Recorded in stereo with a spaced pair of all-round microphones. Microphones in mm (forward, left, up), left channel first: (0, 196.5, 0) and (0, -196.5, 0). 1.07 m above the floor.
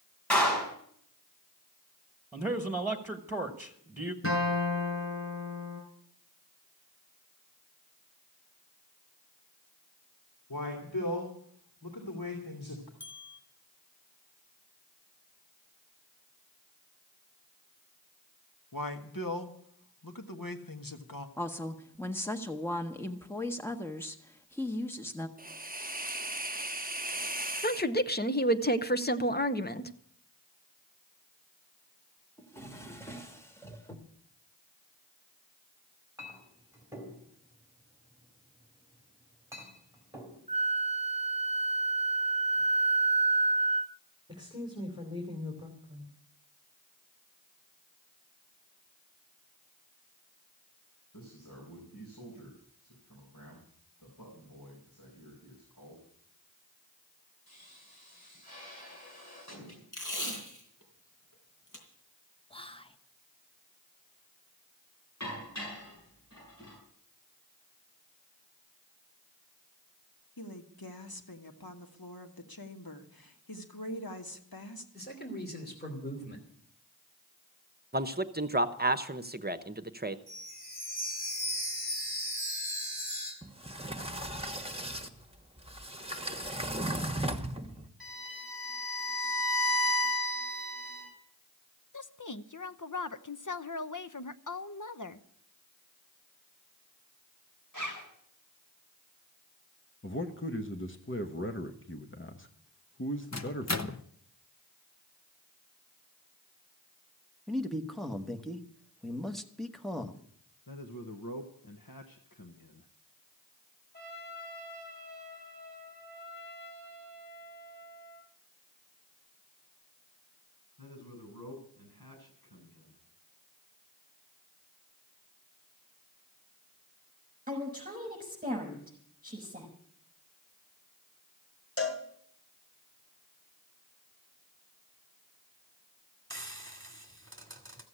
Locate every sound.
0.3 s a clap: 5° left (ahead or behind), 5.5 m
2.3 s a man speaking: 5° right (ahead or behind), 1.4 m
4.2 s a guitar: 35° left (ahead or behind), 6 m
10.5 s a man speaking: 85° left, 3 m
13.0 s a bell: 5° right (ahead or behind), 3 m
18.7 s a man speaking: 60° left (ahead or behind), 1.6 m
21.4 s a woman speaking: 5° left (ahead or behind), 0.9 m
25.4 s a hiss: 25° right (ahead or behind), 0.6 m
27.6 s a woman speaking: 25° left (ahead or behind), 0.8 m
32.4 s a drawer: 5° left (ahead or behind), 1.6 m
36.2 s a clink: 10° right (ahead or behind), 3.5 m
40.5 s a flute: 20° left (ahead or behind), 0.6 m
44.3 s a woman speaking: 10° right (ahead or behind), 3 m
51.1 s a man speaking: 60° left (ahead or behind), 4 m
57.5 s a pop: 75° left (ahead or behind), 8.5 m
59.9 s tape being pulled: 55° left (ahead or behind), 3.5 m
62.5 s whispering: 15° left (ahead or behind), 0.8 m
65.2 s dishes clattering: 45° left (ahead or behind), 9 m
70.4 s a woman speaking: 70° left (ahead or behind), 1.6 m
74.9 s a man speaking: 25° left (ahead or behind), 3 m
77.9 s a man speaking: 25° right (ahead or behind), 0.8 m
80.3 s a chime: 80° left, 9.5 m
83.4 s a sliding door: 15° right (ahead or behind), 1.1 m
88.0 s a violin: centre (ahead or behind), 5.5 m
91.9 s a woman speaking: 55° left (ahead or behind), 0.7 m
97.7 s a zipper: 60° left (ahead or behind), 3.5 m
100.0 s a man speaking: 30° left (ahead or behind), 1.0 m
103.3 s a microwave: 45° left (ahead or behind), 0.7 m
107.5 s a man speaking: centre (ahead or behind), 1.2 m
110.7 s a man speaking: 65° left (ahead or behind), 1.1 m
113.9 s a trumpet: 25° left (ahead or behind), 7 m
120.8 s a man speaking: 80° left, 8 m
127.5 s a woman speaking: 20° right (ahead or behind), 5.5 m
131.8 s a cowbell: 35° left (ahead or behind), 2 m
136.3 s frying: 30° right (ahead or behind), 2 m